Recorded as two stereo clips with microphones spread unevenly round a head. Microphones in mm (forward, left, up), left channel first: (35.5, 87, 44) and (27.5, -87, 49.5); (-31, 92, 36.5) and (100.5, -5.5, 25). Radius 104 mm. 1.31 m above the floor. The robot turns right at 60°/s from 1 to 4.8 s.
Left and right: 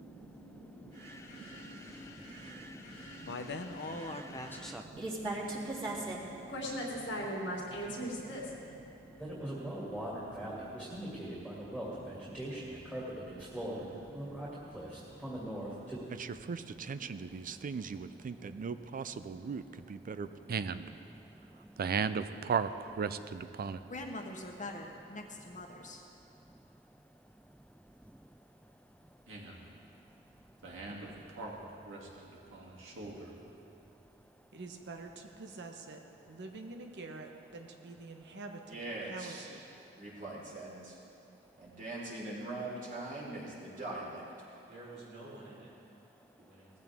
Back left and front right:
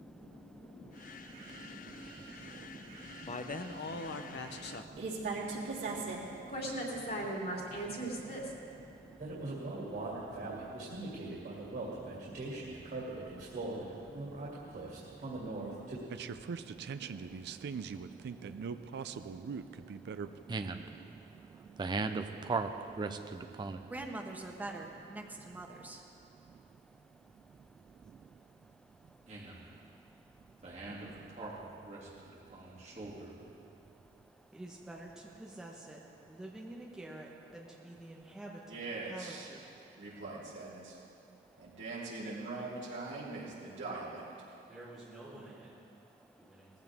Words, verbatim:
By then, all our tasks are... It is better to possess it. The question that society must answer is this. That it was a well-watered valley was indicated by the wealth of vegetation that carpeted its floor on the rocky cliffs on the north to... At your first attention to these things, you would think that no possible route could be better... Hand. The hand of Park rested upon it. Grandmothers are better next to mothers. Hand. The hand of Park rested upon his shoulder. It is better to possess it, living in a garret, than to be the inhabitant yes, of Yes, replied Sadness. And dancing in ragtime is the dialect. There was no one in it.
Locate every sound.
3.3 s a man speaking: 90° left, 0.9 m; by 4.9 s 175° right, 0.9 m
5.0 s a woman speaking: 30° right, 3.5 m
6.4 s a woman speaking: 115° left, 3 m
9.2 s a man speaking: 10° right, 2.5 m
16.1 s a man speaking: 50° right, 0.5 m
20.5 s a man speaking: 90° right, 0.6 m
23.9 s a woman speaking: 40° left, 1.1 m
29.3 s a man speaking: 95° right, 3 m
34.5 s a woman speaking: 125° right, 1.2 m
38.7 s a man speaking: 50° right, 4 m
44.7 s a man speaking: 125° right, 4 m